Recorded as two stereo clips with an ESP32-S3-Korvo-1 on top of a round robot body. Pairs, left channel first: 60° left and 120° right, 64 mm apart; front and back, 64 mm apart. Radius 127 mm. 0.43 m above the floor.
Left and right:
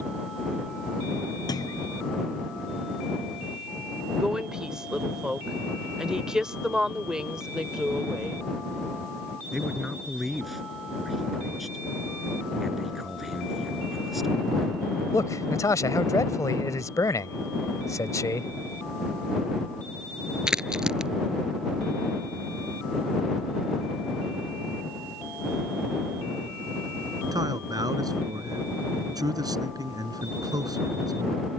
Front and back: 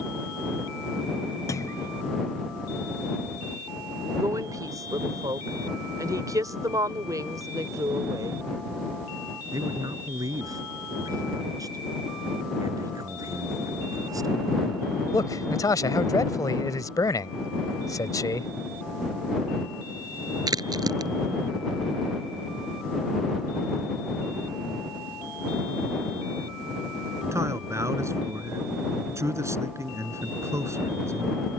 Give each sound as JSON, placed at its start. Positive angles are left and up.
{"t": 1.5, "sound": "a clunk", "azimuth_deg": 40}
{"t": 4.2, "sound": "a woman speaking", "azimuth_deg": 160}
{"t": 9.5, "sound": "a man speaking", "azimuth_deg": 150}
{"t": 15.1, "sound": "a man speaking", "azimuth_deg": 25}
{"t": 20.5, "sound": "a crack", "azimuth_deg": 160}
{"t": 27.3, "sound": "a man speaking", "azimuth_deg": -135}